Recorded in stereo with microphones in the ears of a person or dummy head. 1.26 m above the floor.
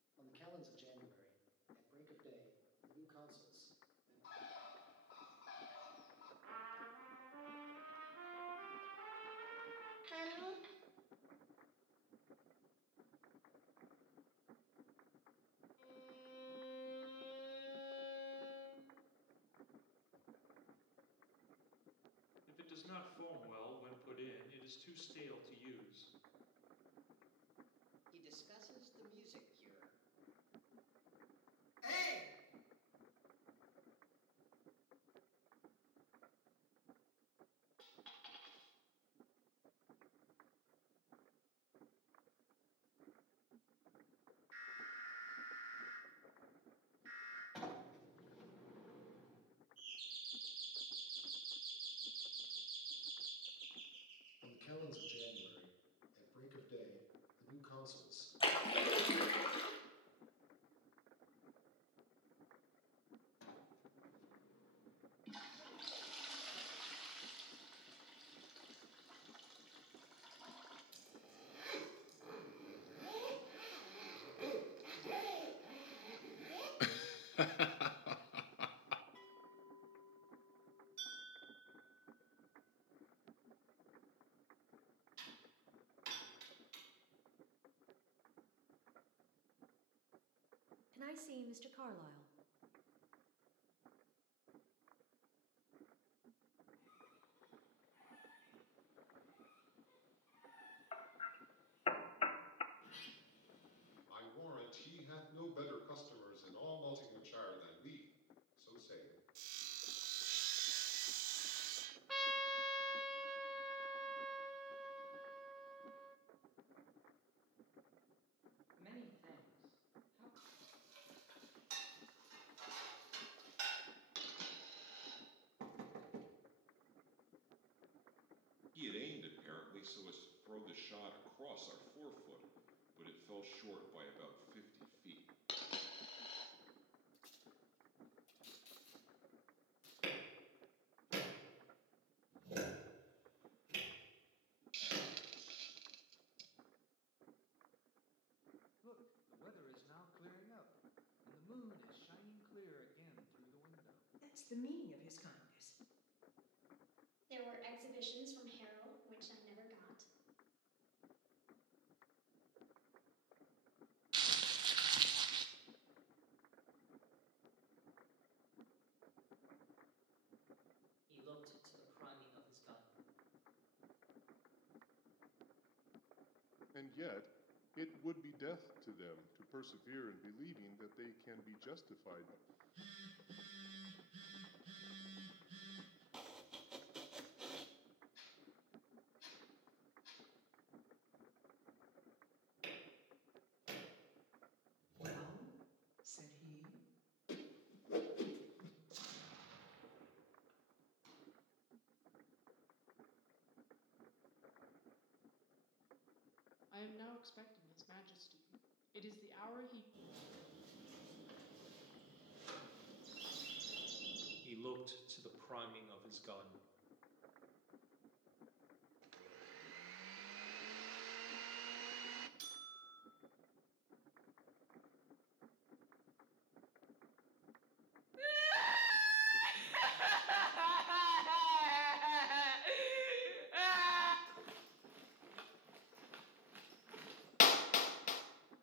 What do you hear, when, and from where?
0.2 s a man speaking: 10° left (ahead or behind), 2 m; by 4.1 s 30° right (ahead or behind), 3.5 m
4.2 s a bird: 60° left (ahead or behind), 1.3 m
6.4 s a trumpet: 70° right (ahead or behind), 3 m
10.0 s a child speaking: centre (ahead or behind), 1.4 m
15.8 s a violin: 70° left (ahead or behind), 2.5 m
22.5 s a man speaking: 60° left (ahead or behind), 2 m
28.1 s a man speaking: 35° right (ahead or behind), 2 m
31.8 s a shout: 85° left, 3 m
37.8 s a dropped coin: 10° left (ahead or behind), 4 m
44.5 s an alarm: 75° right (ahead or behind), 5.5 m
47.5 s a sliding door: 5° left (ahead or behind), 4 m
49.8 s a doorbell: 85° right, 6 m
54.4 s a man speaking: 80° left, 3.5 m
58.4 s a splash: 25° left (ahead or behind), 1.1 m
63.4 s a sliding door: 70° left (ahead or behind), 1.7 m
65.3 s a toilet flushing: centre (ahead or behind), 1.1 m
70.9 s a zipper: 15° right (ahead or behind), 2.5 m
76.8 s laughter: 55° left (ahead or behind), 0.5 m
79.2 s a clink: 10° left (ahead or behind), 4.5 m
81.0 s a bell: 70° right (ahead or behind), 6 m
85.2 s typing on a keyboard: 60° right (ahead or behind), 4.5 m
90.9 s a woman speaking: 45° right (ahead or behind), 1.0 m
96.8 s a squeak: 15° left (ahead or behind), 2.5 m
100.9 s hammering: 30° left (ahead or behind), 0.6 m
102.7 s a sliding door: 40° left (ahead or behind), 2.5 m
104.1 s a man speaking: 90° left, 4 m
109.3 s sawing: 50° right (ahead or behind), 0.6 m
112.1 s a trumpet: 5° right (ahead or behind), 1.1 m
118.8 s a man speaking: 35° right (ahead or behind), 2.5 m
120.4 s dishes clattering: 80° right, 3 m
124.2 s a dropped coin: 65° right (ahead or behind), 4.5 m
125.6 s knocking: 65° right (ahead or behind), 1.6 m
128.8 s a man speaking: 15° right (ahead or behind), 2.0 m
135.5 s a dropped coin: 30° left (ahead or behind), 1.1 m
137.1 s tape being pulled: 40° left (ahead or behind), 4 m
140.0 s a clap: 70° right (ahead or behind), 5 m
144.7 s a hiss: 35° right (ahead or behind), 1.0 m
148.8 s a man speaking: 25° left (ahead or behind), 1.3 m
154.2 s a woman speaking: 55° left (ahead or behind), 1.4 m
157.3 s a woman speaking: 55° right (ahead or behind), 5.5 m
164.1 s crumpling: 25° right (ahead or behind), 0.6 m
171.1 s a man speaking: 70° right (ahead or behind), 4 m
176.7 s a man speaking: 15° left (ahead or behind), 0.6 m
182.5 s a phone buzzing: 45° right (ahead or behind), 6.5 m
186.1 s chopping: 5° right (ahead or behind), 0.7 m
188.2 s a whoosh: 80° left, 4 m
192.6 s a clap: 55° right (ahead or behind), 6 m
195.0 s a woman speaking: 85° right, 4.5 m
197.3 s a whoosh: 70° left (ahead or behind), 1.3 m
198.9 s an explosion: 75° right (ahead or behind), 1.5 m
201.0 s a pop: 80° right, 4.5 m
206.7 s a woman speaking: 20° left (ahead or behind), 1.5 m
209.9 s a bird: 80° right, 5.5 m
214.4 s a man speaking: 15° right (ahead or behind), 1.6 m
219.0 s a blender: 65° right (ahead or behind), 0.6 m
222.4 s a buzzer: 55° right (ahead or behind), 2.5 m
228.2 s crying: 10° right (ahead or behind), 0.9 m
234.3 s a rattle: 10° right (ahead or behind), 1.1 m
237.4 s a clap: 40° left (ahead or behind), 0.9 m